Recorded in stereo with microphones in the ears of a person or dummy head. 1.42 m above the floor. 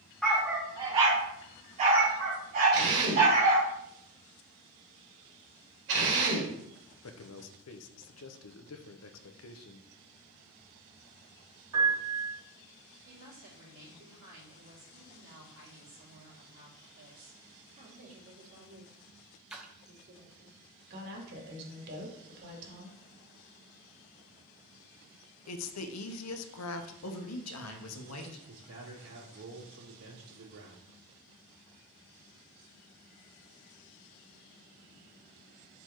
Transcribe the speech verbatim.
Bechamels's face suggested a different expectation. We must have remained behind and was even now hiding somewhere around the place. Gone after it, there's no doubt, replied Tom. It's the easiest graft. Over each eye was a white. His battered hat rolled from the bench to the ground.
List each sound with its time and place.
0.2 s a dog barking: 5° left (ahead or behind), 1.1 m; by 3.7 s 45° right (ahead or behind), 3.5 m
2.7 s a drill: 70° right (ahead or behind), 2.5 m
7.0 s a man speaking: 75° left (ahead or behind), 0.8 m
11.7 s a piano: 85° right, 3 m
13.1 s a woman speaking: 70° right (ahead or behind), 3 m
17.7 s a woman speaking: 45° right (ahead or behind), 3.5 m
19.5 s a splash: 5° right (ahead or behind), 1.0 m
20.9 s a woman speaking: 60° right (ahead or behind), 2 m
25.5 s a woman speaking: 85° left, 0.8 m
27.0 s a man speaking: 80° left, 1.2 m
28.5 s a man speaking: 85° right, 3 m